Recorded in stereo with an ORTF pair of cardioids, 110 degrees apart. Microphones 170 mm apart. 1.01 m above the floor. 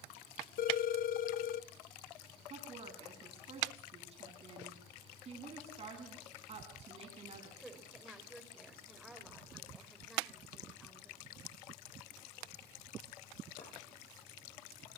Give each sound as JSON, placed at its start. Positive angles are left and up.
{"t": 0.6, "sound": "a phone ringing", "azimuth_deg": 55, "distance_m": 0.6}
{"t": 2.5, "sound": "a woman speaking", "azimuth_deg": -40, "distance_m": 8.5}
{"t": 7.6, "sound": "a woman speaking", "azimuth_deg": -5, "distance_m": 4.5}
{"t": 13.6, "sound": "chopping", "azimuth_deg": 60, "distance_m": 9.5}